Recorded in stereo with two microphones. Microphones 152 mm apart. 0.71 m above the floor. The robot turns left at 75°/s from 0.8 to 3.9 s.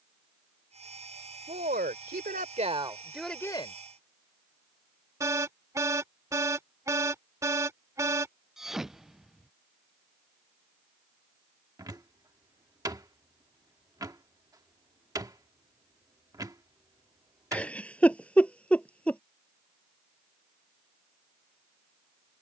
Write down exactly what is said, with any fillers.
More. Keep it up, gal. Do it again.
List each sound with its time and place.
1.5 s a woman speaking: 50° right; by 3.8 s 140° left
5.2 s an alarm: 20° right (ahead or behind)
8.6 s a thud: 5° right (ahead or behind)
11.8 s a cupboard door: 20° right (ahead or behind)
17.5 s a giggle: 10° left (ahead or behind)